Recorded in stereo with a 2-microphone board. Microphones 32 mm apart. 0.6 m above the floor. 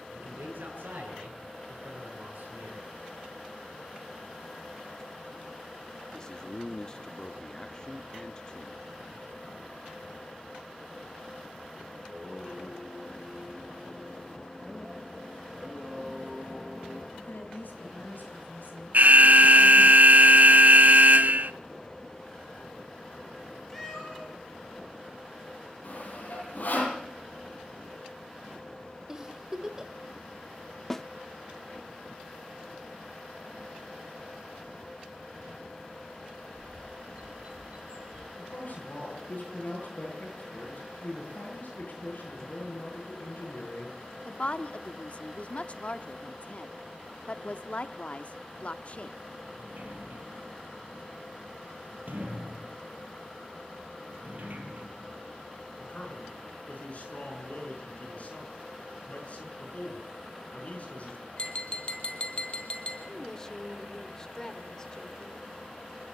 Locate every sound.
0.1 s a man speaking: 80° right, 8.5 m
6.1 s a man speaking: 25° left (ahead or behind), 0.9 m
12.0 s singing: 5° right (ahead or behind), 5.5 m
17.1 s a woman speaking: 70° left (ahead or behind), 5 m
18.9 s an alarm: 55° right (ahead or behind), 0.6 m
23.7 s a cat meowing: 10° left (ahead or behind), 8 m
25.8 s sawing: 55° left (ahead or behind), 8 m
29.1 s a giggle: 20° right (ahead or behind), 2 m
30.9 s a snare drum: 10° left (ahead or behind), 0.5 m
36.5 s a bird: 45° right (ahead or behind), 2.5 m
38.4 s a man speaking: 55° left (ahead or behind), 10 m
44.3 s a woman speaking: 40° left (ahead or behind), 0.9 m
49.6 s a sliding door: 60° right (ahead or behind), 4 m
55.8 s a man speaking: 45° left (ahead or behind), 7 m
61.4 s tapping: 35° left (ahead or behind), 3 m
63.1 s a woman speaking: 20° left (ahead or behind), 2 m